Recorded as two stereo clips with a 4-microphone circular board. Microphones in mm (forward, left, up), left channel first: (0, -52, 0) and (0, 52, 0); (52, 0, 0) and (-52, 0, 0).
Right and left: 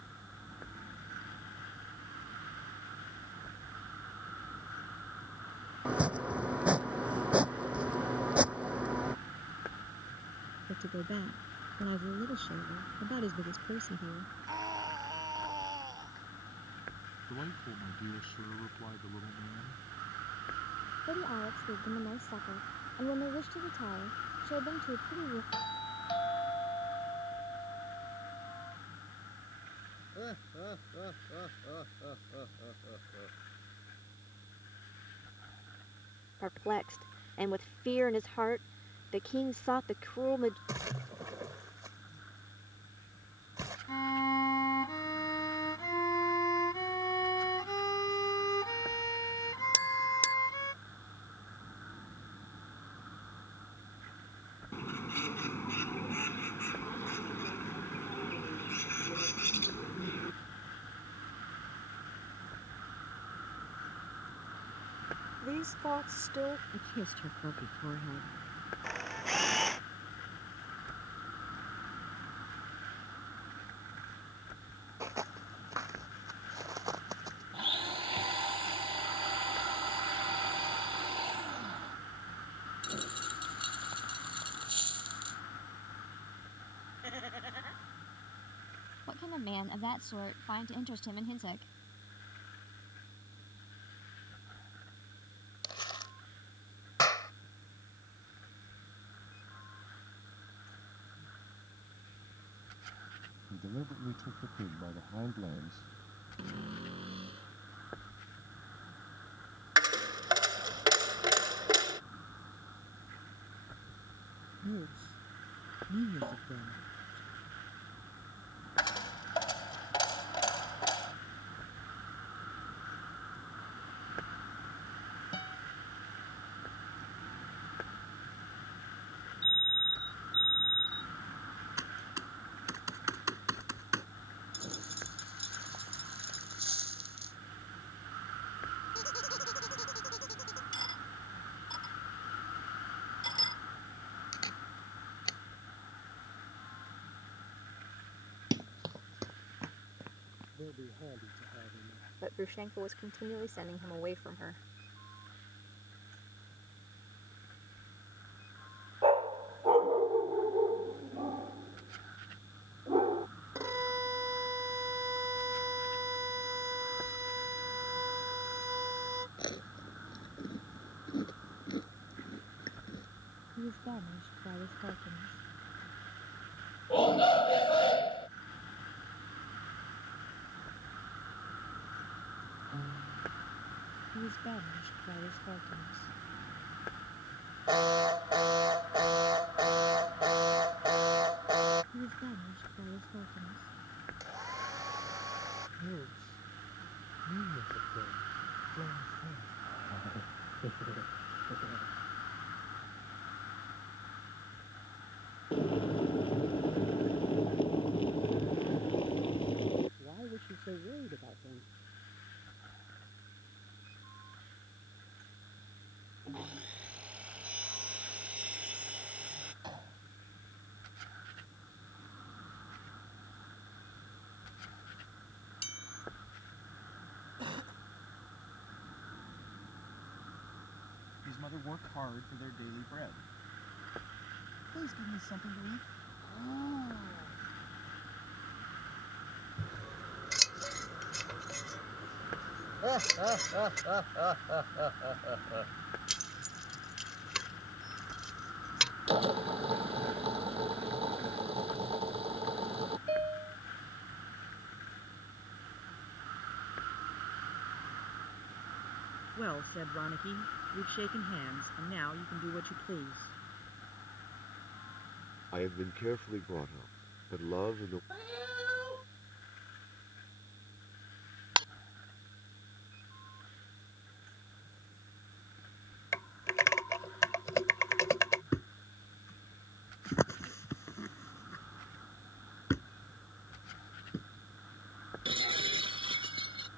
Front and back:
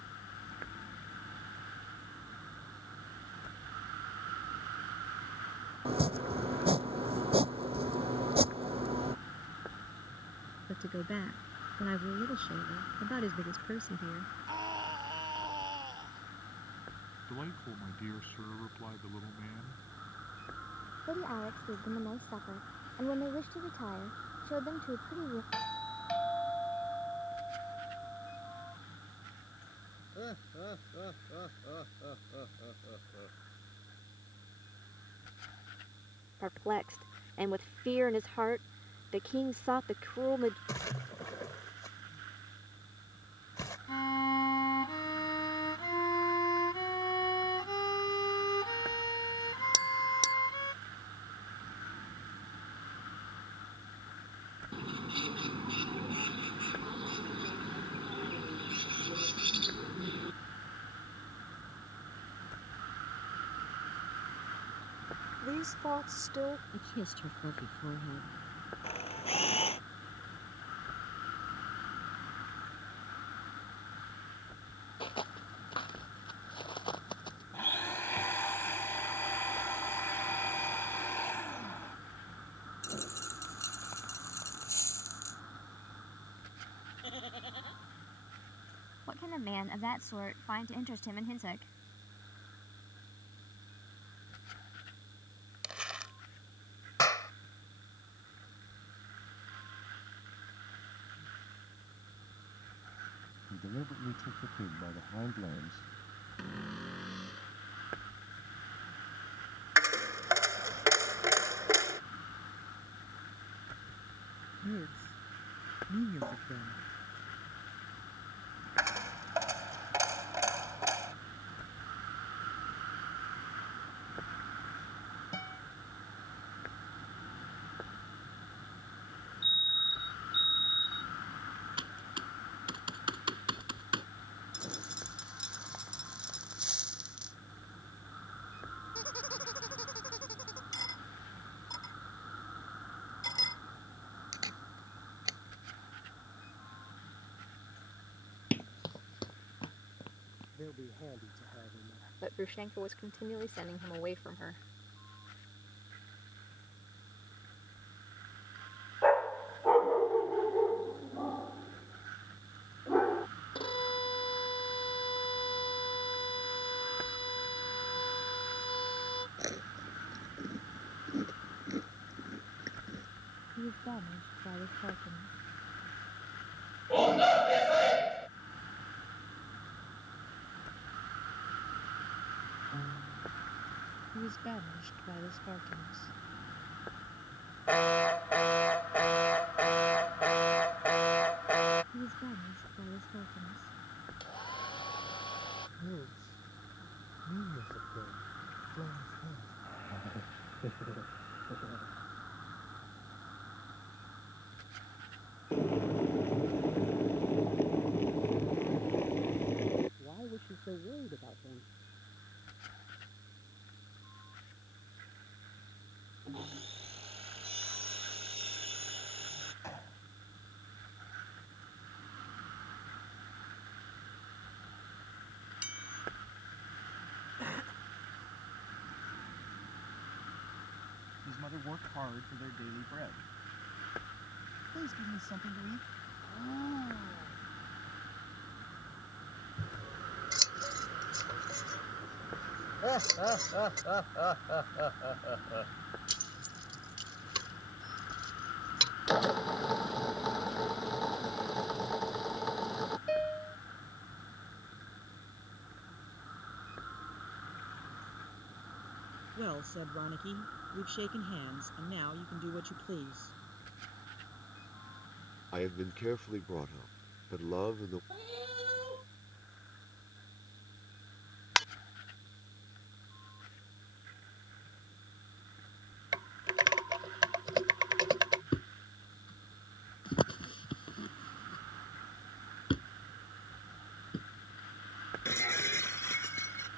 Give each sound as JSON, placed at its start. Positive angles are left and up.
{"t": 5.8, "sound": "chopping", "azimuth_deg": 165}
{"t": 10.7, "sound": "a woman speaking", "azimuth_deg": 100}
{"t": 14.5, "sound": "a scream", "azimuth_deg": 140}
{"t": 17.3, "sound": "a man speaking", "azimuth_deg": -70}
{"t": 21.1, "sound": "a woman speaking", "azimuth_deg": -75}
{"t": 25.5, "sound": "a doorbell", "azimuth_deg": -80}
{"t": 30.1, "sound": "laughter", "azimuth_deg": -45}
{"t": 36.4, "sound": "a woman speaking", "azimuth_deg": -140}
{"t": 40.7, "sound": "a splash", "azimuth_deg": 45}
{"t": 43.9, "sound": "a violin", "azimuth_deg": -40}
{"t": 49.7, "sound": "a bell", "azimuth_deg": -155}
{"t": 54.7, "sound": "a bird", "azimuth_deg": -155}
{"t": 65.4, "sound": "a woman speaking", "azimuth_deg": 140}
{"t": 66.7, "sound": "a woman speaking", "azimuth_deg": -15}
{"t": 68.8, "sound": "a camera shutter", "azimuth_deg": 0}
{"t": 75.0, "sound": "footsteps", "azimuth_deg": 30}
{"t": 77.5, "sound": "a blender", "azimuth_deg": 65}
{"t": 82.8, "sound": "a dropped coin", "azimuth_deg": 60}
{"t": 87.0, "sound": "laughter", "azimuth_deg": 25}
{"t": 89.1, "sound": "a woman speaking", "azimuth_deg": -65}
{"t": 95.6, "sound": "crumpling", "azimuth_deg": -105}
{"t": 97.0, "sound": "a clap", "azimuth_deg": -50}
{"t": 103.5, "sound": "a man speaking", "azimuth_deg": 45}
{"t": 106.4, "sound": "a cupboard door", "azimuth_deg": 90}
{"t": 109.8, "sound": "a dropped coin", "azimuth_deg": 125}
{"t": 114.6, "sound": "a man speaking", "azimuth_deg": 110}
{"t": 116.2, "sound": "a cupboard door", "azimuth_deg": 120}
{"t": 118.8, "sound": "a dropped coin", "azimuth_deg": -125}
{"t": 125.3, "sound": "a guitar", "azimuth_deg": -55}
{"t": 129.4, "sound": "a fire alarm", "azimuth_deg": -170}
{"t": 131.8, "sound": "typing on a keyboard", "azimuth_deg": 145}
{"t": 134.5, "sound": "a dropped coin", "azimuth_deg": 100}
{"t": 138.9, "sound": "a squeak", "azimuth_deg": -75}
{"t": 140.7, "sound": "cutlery clinking", "azimuth_deg": -50}
{"t": 144.3, "sound": "a camera shutter", "azimuth_deg": -135}
{"t": 148.5, "sound": "running footsteps", "azimuth_deg": 70}
{"t": 150.5, "sound": "a man speaking", "azimuth_deg": 85}
{"t": 152.2, "sound": "a woman speaking", "azimuth_deg": 60}
{"t": 159.0, "sound": "a dog barking", "azimuth_deg": 80}
{"t": 163.6, "sound": "a violin", "azimuth_deg": 25}
{"t": 169.4, "sound": "chewing", "azimuth_deg": -130}
{"t": 173.6, "sound": "a woman speaking", "azimuth_deg": 75}
{"t": 176.9, "sound": "a shout", "azimuth_deg": -90}
{"t": 182.7, "sound": "a piano", "azimuth_deg": 65}
{"t": 184.1, "sound": "a woman speaking", "azimuth_deg": -85}
{"t": 187.7, "sound": "an alarm", "azimuth_deg": 70}
{"t": 191.9, "sound": "a woman speaking", "azimuth_deg": 60}
{"t": 194.2, "sound": "a hair dryer", "azimuth_deg": 35}
{"t": 195.8, "sound": "a man speaking", "azimuth_deg": -10}
{"t": 199.6, "sound": "laughter", "azimuth_deg": -65}
{"t": 205.5, "sound": "boiling", "azimuth_deg": -65}
{"t": 210.0, "sound": "a woman speaking", "azimuth_deg": 65}
{"t": 216.2, "sound": "sawing", "azimuth_deg": 165}
{"t": 219.6, "sound": "a gunshot", "azimuth_deg": 60}
{"t": 225.6, "sound": "a chime", "azimuth_deg": -105}
{"t": 227.4, "sound": "a cough", "azimuth_deg": 110}
{"t": 231.2, "sound": "a man speaking", "azimuth_deg": -135}
{"t": 236.2, "sound": "a blender", "azimuth_deg": -45}
{"t": 239.6, "sound": "scissors", "azimuth_deg": 180}
{"t": 242.8, "sound": "laughter", "azimuth_deg": 45}
{"t": 246.1, "sound": "keys jangling", "azimuth_deg": 170}
{"t": 249.1, "sound": "a drill", "azimuth_deg": 90}
{"t": 253.1, "sound": "a piano", "azimuth_deg": 90}
{"t": 259.4, "sound": "a man speaking", "azimuth_deg": -165}
{"t": 265.5, "sound": "a man speaking", "azimuth_deg": -75}
{"t": 268.1, "sound": "a cat meowing", "azimuth_deg": 165}
{"t": 271.6, "sound": "a ringtone", "azimuth_deg": 90}
{"t": 276.1, "sound": "typing on a keyboard", "azimuth_deg": -145}
{"t": 278.5, "sound": "a thud", "azimuth_deg": -30}
{"t": 285.2, "sound": "breaking glass", "azimuth_deg": 65}